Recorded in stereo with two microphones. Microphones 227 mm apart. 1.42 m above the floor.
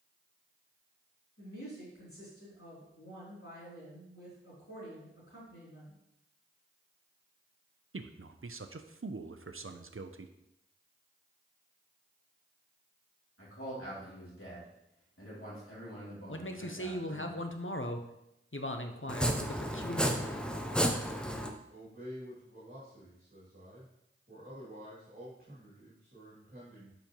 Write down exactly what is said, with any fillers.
The music consisted of one violin with accordion accompaniment. He would not be such a fool if her son is guilty. What makes you say you will have one tomorrow? Ivan inquired with a peculiar Obey with velocity, says I, for otherwise alternatives are impending.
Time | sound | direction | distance
1.4 | a woman speaking | 70° left (ahead or behind) | 3.5 m
7.9 | a man speaking | 65° right (ahead or behind) | 0.5 m
13.4 | a man speaking | 70° left (ahead or behind) | 3 m
16.3 | a man speaking | 60° left (ahead or behind) | 0.6 m
19.1 | chopping | 5° left (ahead or behind) | 0.5 m
21.7 | a man speaking | 45° right (ahead or behind) | 2.5 m